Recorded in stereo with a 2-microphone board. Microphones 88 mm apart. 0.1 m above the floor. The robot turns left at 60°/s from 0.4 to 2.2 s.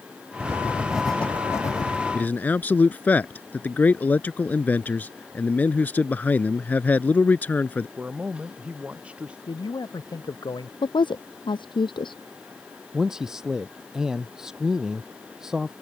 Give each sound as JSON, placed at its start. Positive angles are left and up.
{"t": 0.4, "sound": "writing", "azimuth_deg": -145}
{"t": 2.1, "sound": "a man speaking", "side_deg": 20}
{"t": 8.0, "sound": "a man speaking", "side_deg": -15}
{"t": 9.5, "sound": "a man speaking", "side_deg": 50}
{"t": 10.8, "sound": "a woman speaking", "side_deg": 65}
{"t": 12.9, "sound": "a man speaking", "side_deg": -5}